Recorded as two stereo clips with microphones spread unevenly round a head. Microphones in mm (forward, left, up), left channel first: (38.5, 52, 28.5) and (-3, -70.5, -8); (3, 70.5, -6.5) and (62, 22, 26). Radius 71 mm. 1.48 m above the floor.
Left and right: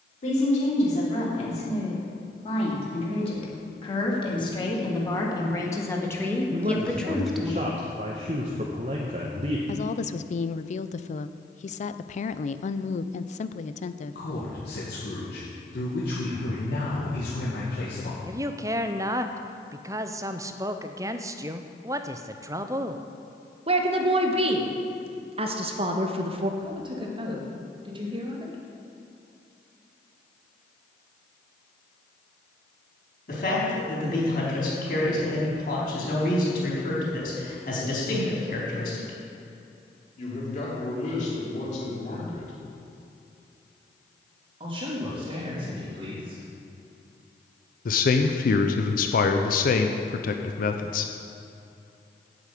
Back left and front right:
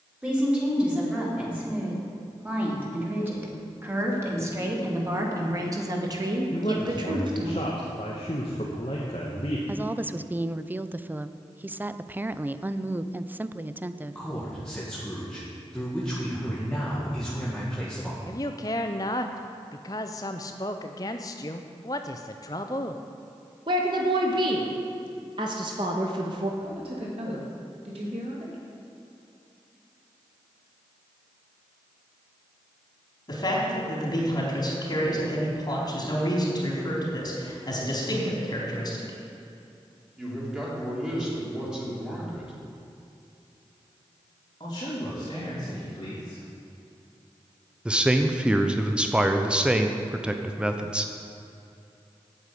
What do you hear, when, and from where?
0.2 s a woman speaking: 35° left, 4.5 m; by 7.5 s 20° right, 1.8 m
6.5 s a man speaking: 165° right, 1.0 m
9.7 s a woman speaking: 30° left, 0.6 m
14.2 s a man speaking: 60° left, 2.0 m
18.3 s a man speaking: 175° right, 0.6 m
23.7 s a woman speaking: 60° right, 1.1 m
26.6 s a woman speaking: 55° right, 2.5 m
33.3 s a man speaking: 105° left, 4 m
40.2 s a man speaking: 40° left, 4 m
44.6 s a man speaking: 165° right, 3.5 m
47.9 s a man speaking: 45° left, 0.7 m